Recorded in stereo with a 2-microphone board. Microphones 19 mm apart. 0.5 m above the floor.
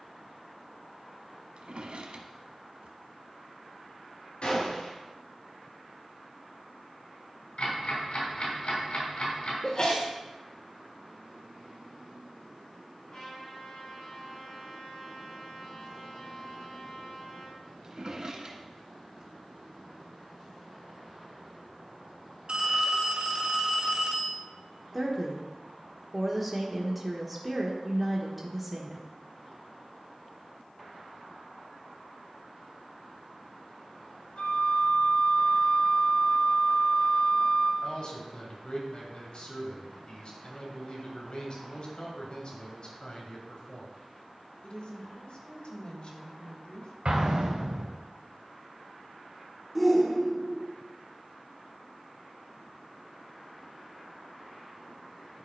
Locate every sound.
1.6 s a drawer: 75° right (ahead or behind), 1.0 m
4.4 s a gunshot: 75° left (ahead or behind), 3.5 m
7.6 s ticking: 65° left (ahead or behind), 3 m
9.6 s a sneeze: 50° left (ahead or behind), 1.4 m
13.1 s a trumpet: 35° left (ahead or behind), 3.5 m
17.8 s a drawer: 40° right (ahead or behind), 1.6 m
22.5 s a phone ringing: 65° right (ahead or behind), 2.5 m
24.9 s a woman speaking: centre (ahead or behind), 1.2 m
34.4 s a flute: 80° left, 1.4 m
37.8 s a man speaking: 55° left (ahead or behind), 2.5 m
44.6 s a woman speaking: 60° left (ahead or behind), 2 m
47.0 s an explosion: 70° right (ahead or behind), 2 m
49.8 s a shout: 10° left (ahead or behind), 1.4 m